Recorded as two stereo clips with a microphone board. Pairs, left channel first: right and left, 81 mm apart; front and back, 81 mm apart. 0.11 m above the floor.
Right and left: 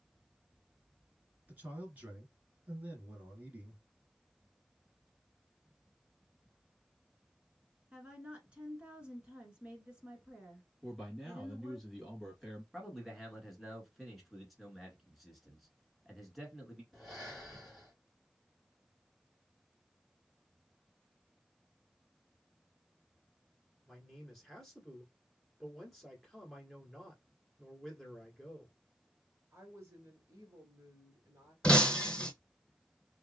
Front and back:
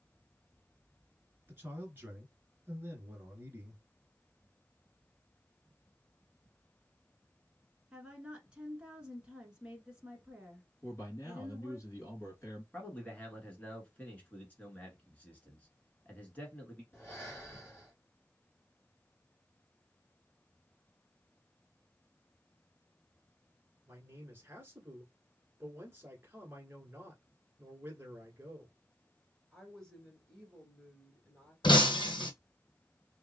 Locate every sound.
1.5 s a man speaking: 140° left, 1.4 m
7.9 s a woman speaking: 130° left, 1.0 m
10.8 s a man speaking: straight ahead, 1.5 m
12.7 s a man speaking: straight ahead, 1.1 m
16.9 s breathing: 10° left, 1.5 m
23.9 s a man speaking: 170° right, 1.1 m
29.5 s a woman speaking: 80° left, 1.7 m
31.6 s breaking glass: 10° right, 0.8 m